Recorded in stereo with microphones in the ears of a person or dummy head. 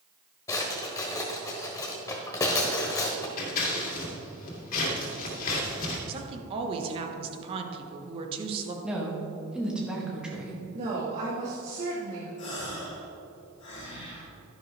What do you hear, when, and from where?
0.5 s a drawer: 20° left (ahead or behind), 1.2 m
3.4 s scissors: 50° left (ahead or behind), 2.5 m
6.1 s a woman speaking: 30° right (ahead or behind), 1.3 m
8.8 s a woman speaking: 5° right (ahead or behind), 2 m
10.7 s a woman speaking: 40° right (ahead or behind), 1.6 m
12.4 s a gasp: 35° left (ahead or behind), 4 m